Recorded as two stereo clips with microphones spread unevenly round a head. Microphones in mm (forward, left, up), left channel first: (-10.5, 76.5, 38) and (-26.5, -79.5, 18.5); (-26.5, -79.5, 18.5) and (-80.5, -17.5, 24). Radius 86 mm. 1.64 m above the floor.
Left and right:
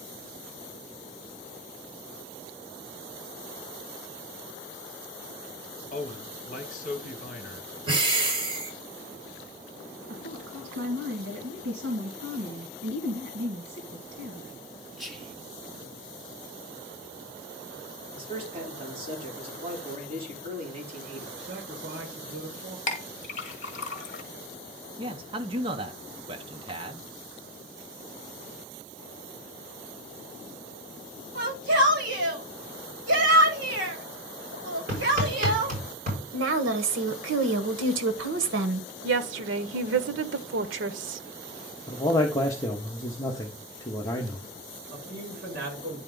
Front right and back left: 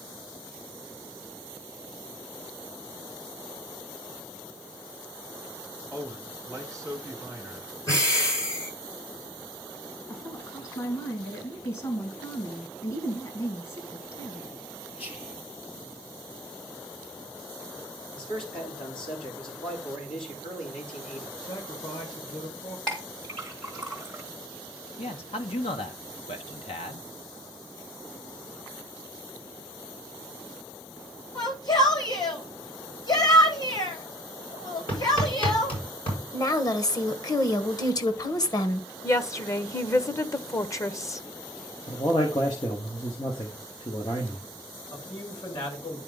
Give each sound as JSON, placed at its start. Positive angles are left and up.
{"t": 5.9, "sound": "a man speaking", "azimuth_deg": 35, "distance_m": 1.4}
{"t": 7.9, "sound": "breathing", "azimuth_deg": -45, "distance_m": 1.5}
{"t": 10.1, "sound": "a woman speaking", "azimuth_deg": -85, "distance_m": 2.5}
{"t": 15.0, "sound": "whispering", "azimuth_deg": -5, "distance_m": 1.2}
{"t": 18.1, "sound": "a man speaking", "azimuth_deg": -40, "distance_m": 3.5}
{"t": 21.3, "sound": "a man speaking", "azimuth_deg": -75, "distance_m": 1.8}
{"t": 22.9, "sound": "a clink", "azimuth_deg": 40, "distance_m": 1.2}
{"t": 25.0, "sound": "a man speaking", "azimuth_deg": -35, "distance_m": 1.0}
{"t": 31.4, "sound": "a shout", "azimuth_deg": -85, "distance_m": 6.5}
{"t": 34.9, "sound": "hammering", "azimuth_deg": -50, "distance_m": 6.0}
{"t": 36.3, "sound": "a woman speaking", "azimuth_deg": -90, "distance_m": 1.2}
{"t": 39.0, "sound": "a woman speaking", "azimuth_deg": -100, "distance_m": 0.8}
{"t": 41.9, "sound": "a man speaking", "azimuth_deg": 10, "distance_m": 1.0}
{"t": 44.9, "sound": "a man speaking", "azimuth_deg": -65, "distance_m": 4.5}